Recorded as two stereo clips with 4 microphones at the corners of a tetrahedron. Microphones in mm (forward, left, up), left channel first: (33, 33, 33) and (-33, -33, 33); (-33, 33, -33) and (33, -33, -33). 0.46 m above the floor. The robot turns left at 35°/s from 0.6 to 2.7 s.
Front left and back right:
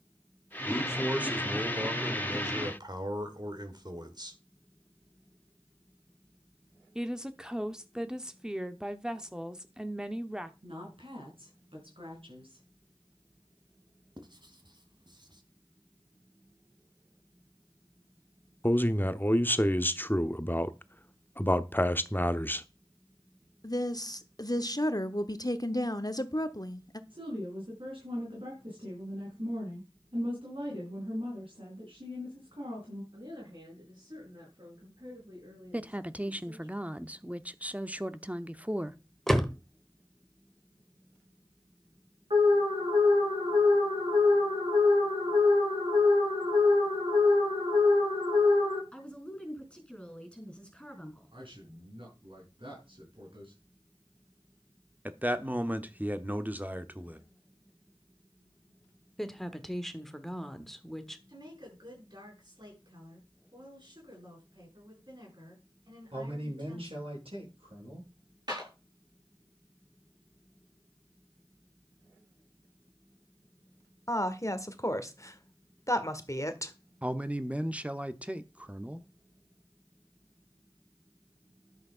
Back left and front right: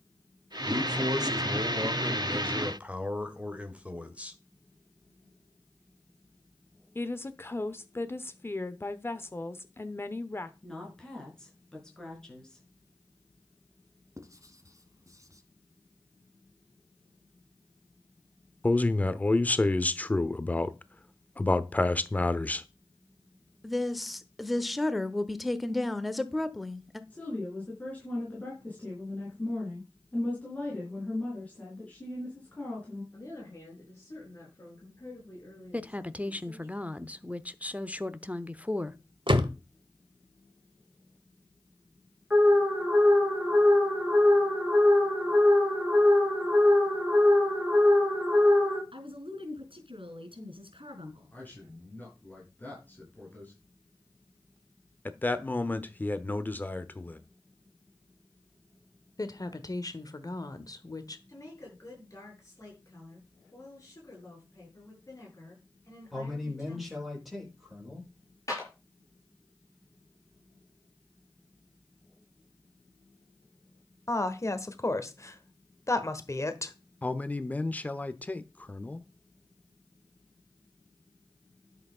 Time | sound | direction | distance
0.7 | a man speaking | 45° right | 1.9 m
7.0 | a woman speaking | 150° left | 0.9 m
10.6 | a woman speaking | 145° right | 6 m
14.2 | writing | 100° right | 1.6 m
18.6 | a man speaking | 85° left | 0.7 m
23.6 | a woman speaking | 45° left | 0.9 m
27.1 | a woman speaking | 150° right | 5 m
33.1 | a woman speaking | 170° right | 6.5 m
35.7 | a woman speaking | 90° right | 0.7 m
39.3 | a door slam | 40° right | 1.1 m
42.3 | an alarm | 125° right | 7 m
48.9 | a woman speaking | 35° right | 4 m
51.3 | a man speaking | 155° right | 5 m
55.0 | a man speaking | 175° left | 0.9 m
59.2 | a woman speaking | 130° left | 1.3 m
61.3 | a woman speaking | 170° right | 7.5 m
66.1 | a man speaking | 135° right | 9 m
68.5 | a clap | 170° right | 6 m
74.1 | a woman speaking | 90° left | 1.3 m
77.0 | a man speaking | 175° left | 0.7 m